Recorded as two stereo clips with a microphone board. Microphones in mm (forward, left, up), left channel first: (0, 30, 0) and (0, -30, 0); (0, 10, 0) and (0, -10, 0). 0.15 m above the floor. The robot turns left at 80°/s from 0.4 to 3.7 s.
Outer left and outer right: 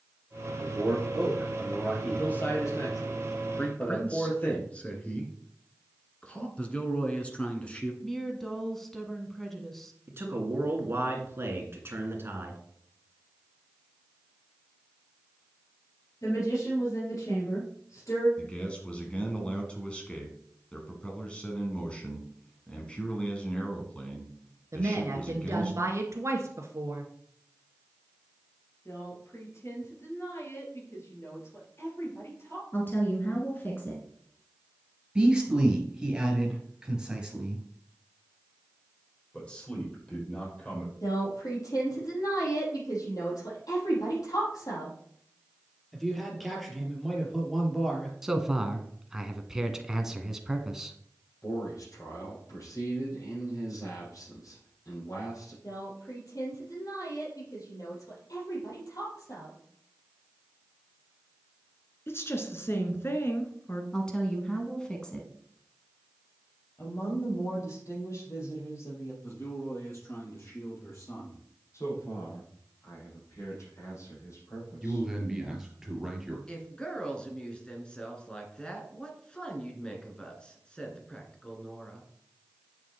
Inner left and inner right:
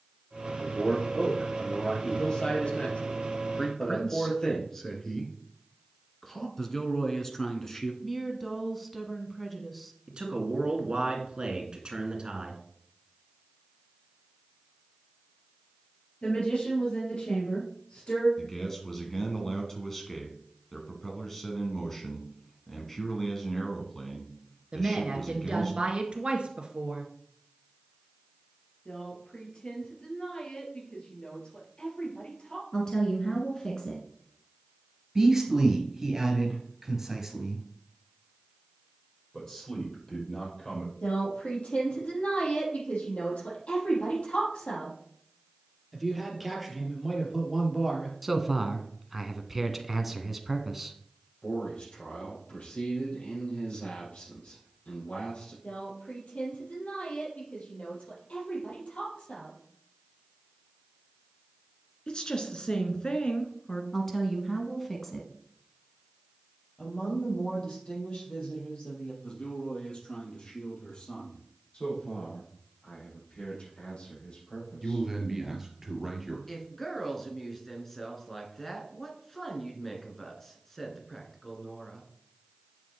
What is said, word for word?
The dwarf oak on the rocky hillside is next. "My But there are four prince," things. said he, "Because Gilroy is trying to shield." "Mere dull, stubborn prejudice." It took a worldwide plague to turn the tide. The magician was in the chamber, stirred. The gas was again allowed to escape, their propellers set in motion, and purely as an aeroplane, The the men ship had was been again. done by it twice before. Don't pretend to deny it because you know it's what everybody talks. I'll tell you how we'll fix it. Beastly, he added concisely. But sleep did not come. Don't pretend to deny it because you know it's what everybody talks of. If you had captured him, it might have put one bar. So far, I have appeared to answer his purpose. Borey's trial proceeded in his absence and lasted. Don't pretend to deny it because you know it's what everybody talks of. It's just the same thing, or I'll tell you how we'll fix it. Among the more distinguished visitors of the As Gilroy is trying to shield her son. So far, I have appeared to answer his purpose. You will then be asked to write your. "If girls amused themselves like that, what fun you'd make of us," said the practical Nora.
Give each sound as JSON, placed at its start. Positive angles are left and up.
{"t": 0.6, "sound": "a man speaking", "azimuth_deg": -75, "distance_m": 4.0}
{"t": 3.6, "sound": "a man speaking", "side_deg": 25, "distance_m": 2.0}
{"t": 6.6, "sound": "a man speaking", "side_deg": 20, "distance_m": 1.3}
{"t": 8.0, "sound": "a woman speaking", "side_deg": 5, "distance_m": 1.4}
{"t": 10.1, "sound": "a man speaking", "side_deg": -40, "distance_m": 2.0}
{"t": 16.2, "sound": "a woman speaking", "side_deg": 65, "distance_m": 3.5}
{"t": 18.4, "sound": "a man speaking", "side_deg": 20, "distance_m": 1.7}
{"t": 24.7, "sound": "a woman speaking", "side_deg": -50, "distance_m": 1.8}
{"t": 28.9, "sound": "a woman speaking", "side_deg": 45, "distance_m": 3.5}
{"t": 32.7, "sound": "a woman speaking", "side_deg": 35, "distance_m": 1.5}
{"t": 35.1, "sound": "a man speaking", "side_deg": -15, "distance_m": 2.5}
{"t": 39.3, "sound": "a man speaking", "side_deg": 20, "distance_m": 5.5}
{"t": 41.0, "sound": "a woman speaking", "side_deg": 75, "distance_m": 5.5}
{"t": 45.9, "sound": "a man speaking", "side_deg": 0, "distance_m": 3.0}
{"t": 48.2, "sound": "a man speaking", "side_deg": -10, "distance_m": 1.1}
{"t": 51.4, "sound": "a man speaking", "side_deg": 65, "distance_m": 4.5}
{"t": 55.6, "sound": "a woman speaking", "side_deg": 75, "distance_m": 4.5}
{"t": 62.1, "sound": "a woman speaking", "side_deg": 45, "distance_m": 1.6}
{"t": 63.9, "sound": "a woman speaking", "side_deg": 10, "distance_m": 1.3}
{"t": 66.8, "sound": "a woman speaking", "side_deg": 55, "distance_m": 5.0}
{"t": 69.2, "sound": "a man speaking", "side_deg": 50, "distance_m": 4.5}
{"t": 71.7, "sound": "a man speaking", "side_deg": 55, "distance_m": 6.0}
{"t": 74.8, "sound": "a man speaking", "side_deg": -5, "distance_m": 2.5}
{"t": 76.5, "sound": "a woman speaking", "side_deg": 15, "distance_m": 1.9}